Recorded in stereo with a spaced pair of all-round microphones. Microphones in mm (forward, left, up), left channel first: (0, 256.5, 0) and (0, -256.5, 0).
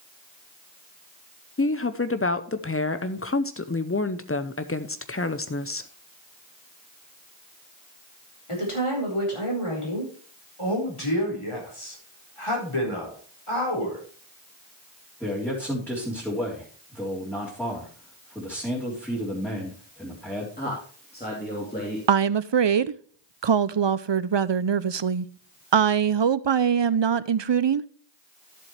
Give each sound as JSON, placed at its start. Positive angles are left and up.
{"t": 1.6, "sound": "a woman speaking", "side_deg": 25, "distance_m": 0.6}
{"t": 8.5, "sound": "a woman speaking", "side_deg": 80, "distance_m": 5.0}
{"t": 10.6, "sound": "a man speaking", "side_deg": 80, "distance_m": 4.5}
{"t": 15.2, "sound": "a man speaking", "side_deg": 5, "distance_m": 3.5}
{"t": 20.6, "sound": "a man speaking", "side_deg": 20, "distance_m": 3.0}
{"t": 22.1, "sound": "a woman speaking", "side_deg": -60, "distance_m": 0.5}